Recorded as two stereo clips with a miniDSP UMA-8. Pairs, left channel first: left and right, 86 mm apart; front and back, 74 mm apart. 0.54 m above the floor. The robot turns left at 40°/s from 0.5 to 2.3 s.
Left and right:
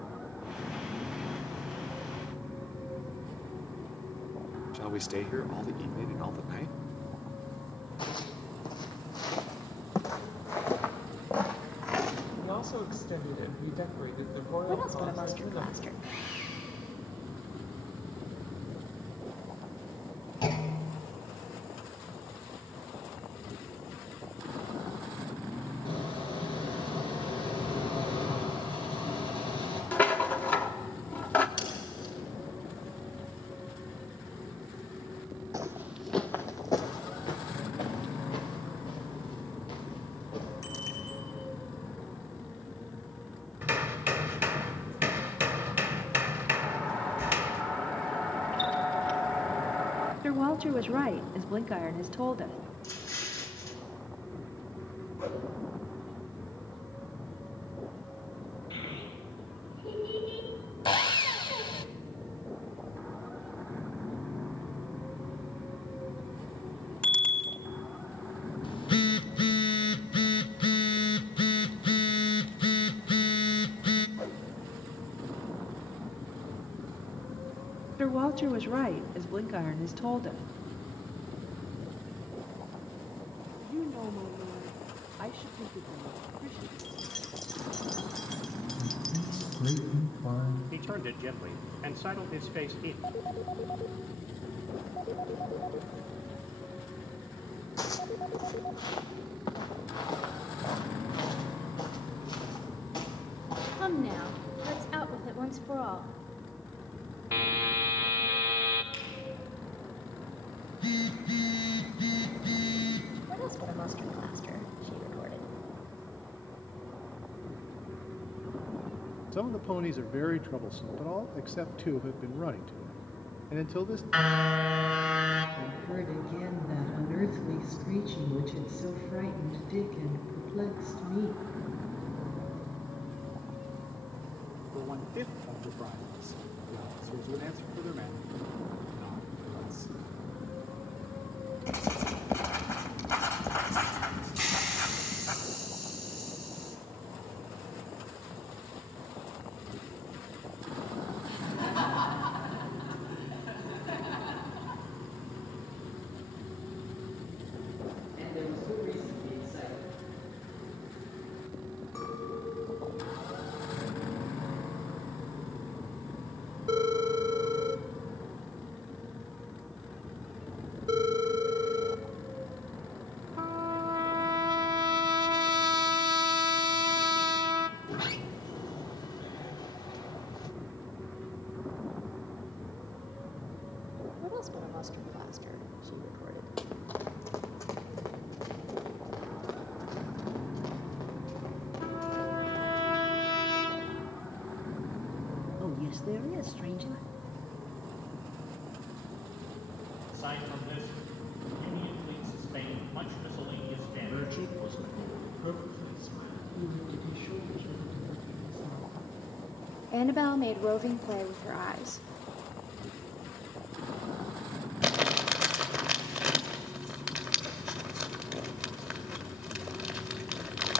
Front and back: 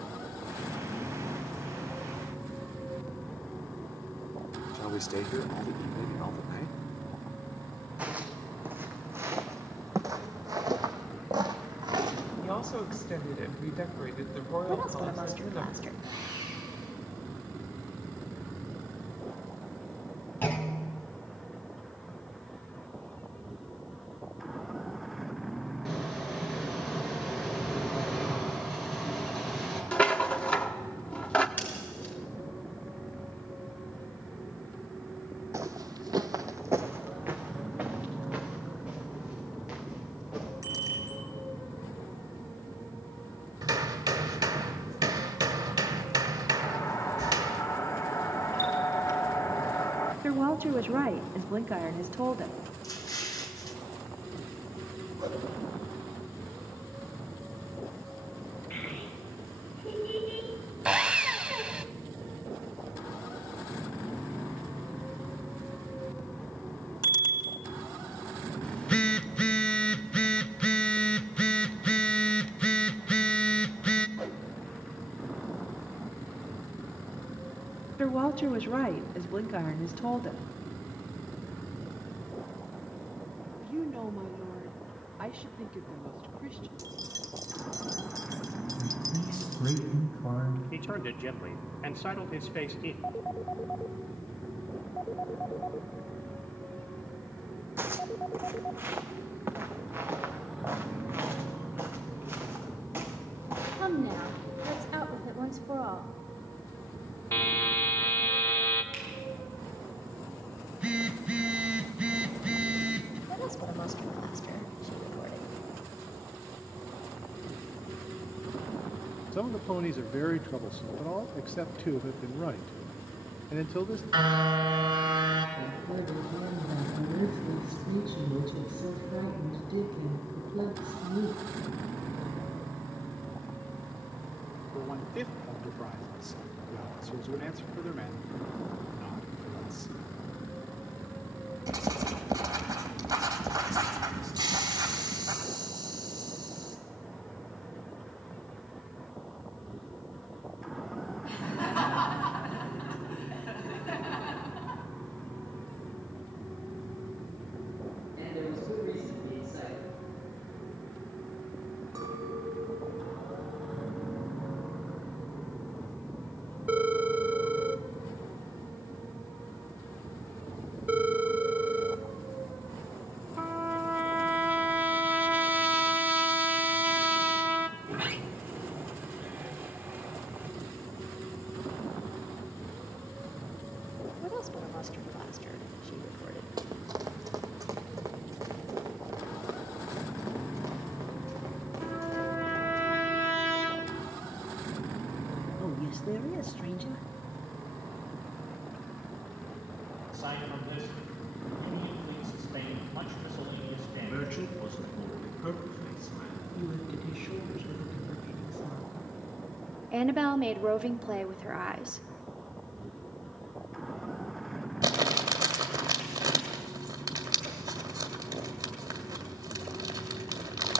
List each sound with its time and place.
4.7 s a man speaking: straight ahead, 1.0 m
8.0 s footsteps: 105° left, 2 m; by 12.3 s 175° left, 2 m
12.4 s a woman speaking: 75° left, 2.5 m
14.7 s a woman speaking: 145° left, 1.1 m
16.0 s sawing: 155° left, 8.5 m
20.4 s a clunk: 60° left, 2.5 m
25.9 s a squeak: 85° left, 5.5 m
29.9 s a rattle: 50° left, 1.2 m
31.6 s scissors: 65° left, 5 m
35.5 s footsteps: 135° right, 1.3 m; by 40.5 s 100° left, 7 m
40.6 s a bicycle bell: 135° left, 6.5 m
43.6 s hammering: 155° right, 1.3 m
46.6 s a doorbell: 20° left, 2 m
50.2 s a woman speaking: 155° right, 0.8 m
52.8 s an explosion: 40° left, 3 m
55.2 s a whoosh: 155° left, 3 m
58.7 s a child speaking: 60° left, 7 m
60.9 s sawing: 105° left, 0.7 m
67.0 s a bicycle bell: 15° left, 2 m
68.6 s a phone buzzing: 75° left, 0.5 m
74.2 s a whoosh: 100° left, 1.0 m
78.0 s a woman speaking: 15° left, 0.8 m
83.6 s a woman speaking: 130° right, 0.8 m
86.8 s keys jangling: 175° left, 0.7 m
88.8 s a man speaking: 75° left, 2.5 m
90.7 s a man speaking: 45° right, 0.9 m
93.0 s a phone ringing: 65° left, 1.3 m
97.8 s footsteps: 130° left, 0.9 m; by 104.8 s 115° left, 5.5 m
103.8 s a woman speaking: straight behind, 1.3 m
107.3 s a buzzer: 40° right, 1.6 m
108.9 s a finger snap: 85° left, 8.5 m
110.6 s a phone buzzing: 105° left, 1.4 m
113.3 s a woman speaking: 25° left, 2.5 m
119.3 s a man speaking: 40° left, 0.6 m
124.1 s a car horn: 175° right, 3 m
125.6 s a woman speaking: 170° left, 7.5 m
134.7 s a man speaking: 80° right, 1.4 m
141.7 s writing: 150° left, 2.5 m
144.4 s a hiss: 175° left, 3 m
151.2 s laughter: 70° left, 4 m
158.2 s a man speaking: 140° left, 7.5 m
161.9 s a clink: 140° left, 4.5 m
166.7 s a phone ringing: 120° right, 1.1 m
173.4 s a trumpet: 120° right, 0.8 m
177.8 s a sliding door: 120° left, 0.6 m
184.2 s a woman speaking: 70° right, 1.3 m
186.6 s running footsteps: 175° left, 1.1 m; by 192.8 s 125° left, 8 m
191.8 s a trumpet: 120° left, 5 m
195.6 s a man speaking: 40° right, 0.7 m
200.1 s a man speaking: 145° left, 3.5 m
204.0 s a man speaking: 70° left, 5 m
206.5 s a woman speaking: 90° left, 6 m
209.9 s a woman speaking: 110° left, 0.9 m
214.8 s crumpling: 170° right, 2 m